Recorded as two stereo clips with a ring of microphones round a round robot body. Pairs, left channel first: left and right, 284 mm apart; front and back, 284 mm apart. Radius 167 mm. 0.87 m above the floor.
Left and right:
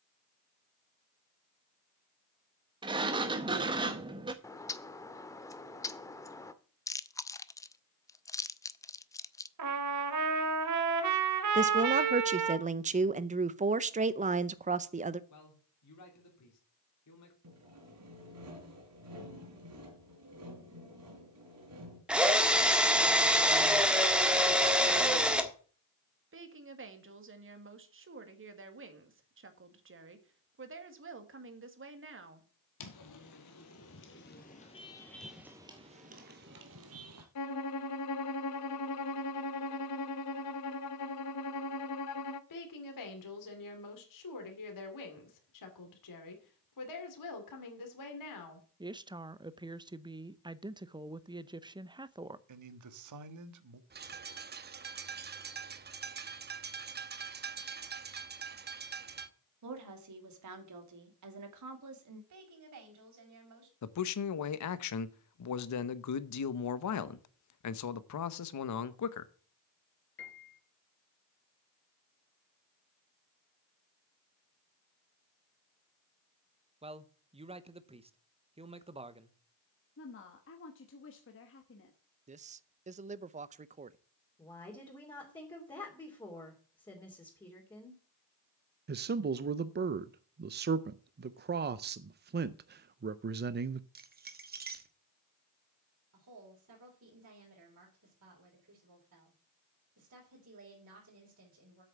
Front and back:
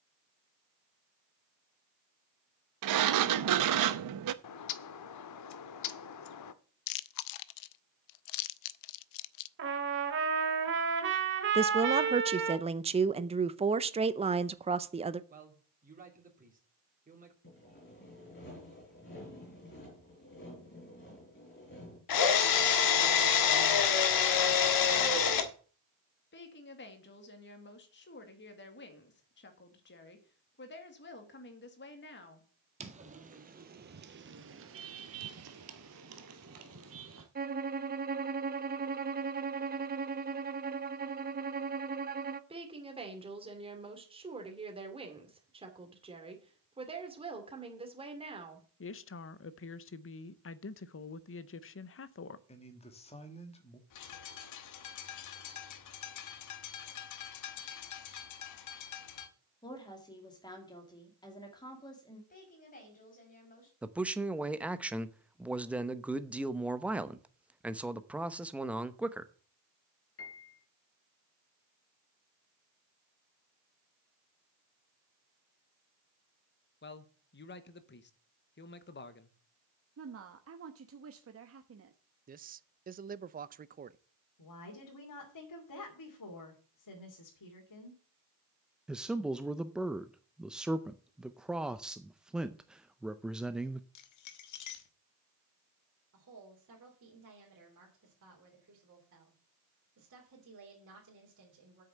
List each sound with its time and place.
2.8 s a sliding door: 165° right, 0.8 m
4.4 s a bird: 10° left, 0.7 m
6.9 s chewing: 10° left, 0.6 m
9.6 s a trumpet: 125° right, 1.0 m
11.6 s a woman speaking: 130° right, 0.7 m
15.3 s a man speaking: 120° left, 3 m
17.4 s sawing: 60° right, 5 m
22.1 s a drill: 5° right, 1.5 m
26.3 s a woman speaking: 50° right, 1.9 m
32.8 s footsteps: 115° left, 1.7 m; by 37.2 s 130° right, 1.6 m
37.4 s a violin: 120° left, 0.9 m
42.5 s a woman speaking: 110° left, 2.5 m
48.8 s a woman speaking: 20° right, 0.8 m
52.5 s a man speaking: 70° right, 1.3 m
53.9 s a bird: 35° right, 1.0 m
59.6 s a woman speaking: 75° right, 2.5 m
62.3 s a woman speaking: 65° right, 5 m
63.8 s a man speaking: 95° left, 0.9 m
70.2 s a piano: 40° left, 3 m
76.8 s a man speaking: 30° right, 1.1 m
80.0 s a woman speaking: 140° left, 1.0 m
82.3 s a man speaking: 140° right, 0.5 m
84.4 s a woman speaking: 15° left, 3 m
88.9 s a man speaking: 95° right, 0.5 m
94.0 s keys jangling: 30° right, 1.2 m
96.1 s a woman speaking: 135° right, 4 m